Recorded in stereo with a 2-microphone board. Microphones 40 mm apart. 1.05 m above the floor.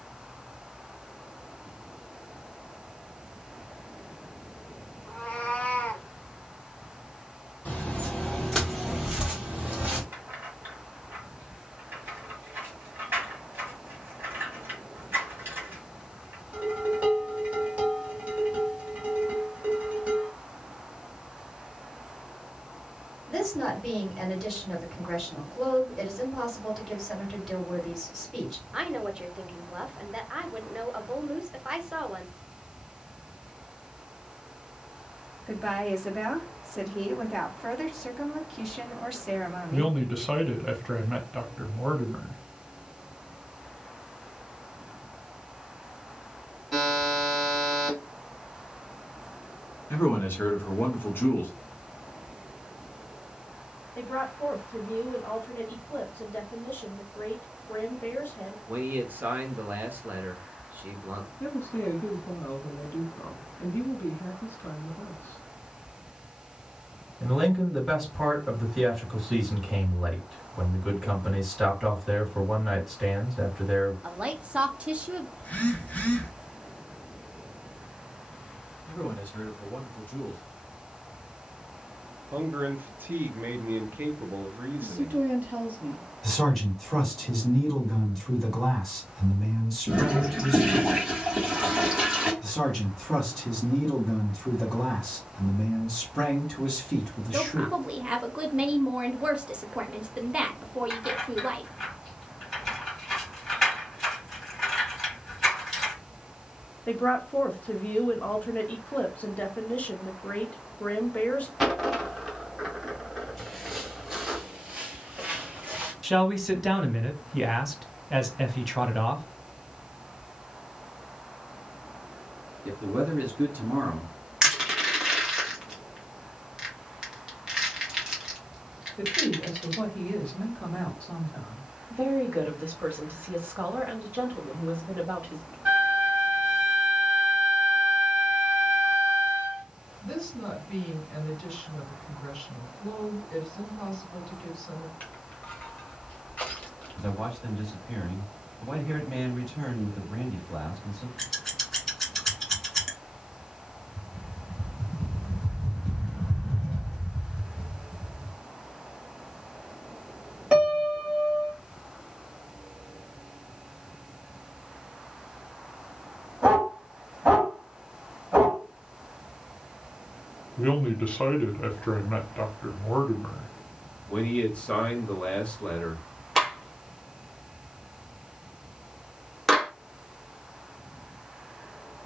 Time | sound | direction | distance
5.0 | a cat meowing | 30° left (ahead or behind) | 0.8 m
7.7 | footsteps | 40° left (ahead or behind) | 1.4 m
10.1 | keys jangling | 70° right (ahead or behind) | 1.0 m
16.5 | dishes clattering | 40° right (ahead or behind) | 1.2 m
23.3 | a woman speaking | centre (ahead or behind) | 1.5 m
28.7 | a woman speaking | 20° right (ahead or behind) | 0.6 m
35.5 | a woman speaking | 5° right (ahead or behind) | 0.7 m
39.7 | a man speaking | 5° left (ahead or behind) | 0.7 m
46.7 | a buzzer | centre (ahead or behind) | 1.8 m
49.9 | a man speaking | 70° left (ahead or behind) | 1.0 m
54.0 | a woman speaking | 65° left (ahead or behind) | 1.0 m
58.7 | a man speaking | 55° right (ahead or behind) | 0.7 m
61.4 | a woman speaking | 70° left (ahead or behind) | 0.9 m
67.2 | a man speaking | 5° right (ahead or behind) | 1.8 m
74.0 | a woman speaking | 35° right (ahead or behind) | 0.5 m
75.4 | a phone buzzing | 40° left (ahead or behind) | 0.7 m
78.9 | a man speaking | 40° left (ahead or behind) | 1.2 m
82.3 | a man speaking | 55° right (ahead or behind) | 0.6 m
84.8 | a woman speaking | 50° right (ahead or behind) | 1.1 m
86.2 | a man speaking | centre (ahead or behind) | 1.5 m
89.9 | a toilet flushing | 30° right (ahead or behind) | 1.1 m
92.4 | a man speaking | 5° left (ahead or behind) | 0.9 m
97.3 | a woman speaking | 25° right (ahead or behind) | 0.6 m
100.9 | keys jangling | 5° left (ahead or behind) | 1.4 m
106.9 | a woman speaking | 35° left (ahead or behind) | 0.6 m
111.6 | a dropped coin | 5° right (ahead or behind) | 1.0 m
113.4 | footsteps | 5° left (ahead or behind) | 1.0 m
116.0 | a man speaking | centre (ahead or behind) | 0.7 m
122.7 | a man speaking | 55° right (ahead or behind) | 1.2 m
124.4 | crushing | 20° right (ahead or behind) | 1.0 m
129.0 | a woman speaking | 25° left (ahead or behind) | 1.2 m
131.9 | a woman speaking | 65° right (ahead or behind) | 1.0 m
135.7 | a flute | 35° right (ahead or behind) | 1.3 m
140.0 | a woman speaking | centre (ahead or behind) | 1.6 m
145.0 | crushing | 35° left (ahead or behind) | 0.8 m
147.0 | a man speaking | 5° right (ahead or behind) | 1.6 m
151.2 | scissors | 5° left (ahead or behind) | 0.7 m
153.9 | a rattle | centre (ahead or behind) | 1.5 m
160.5 | a piano | 25° right (ahead or behind) | 0.9 m
166.4 | a dog barking | 30° right (ahead or behind) | 1.4 m
170.6 | a man speaking | 35° left (ahead or behind) | 0.6 m
174.1 | a man speaking | 30° left (ahead or behind) | 0.9 m
176.3 | a clap | centre (ahead or behind) | 0.9 m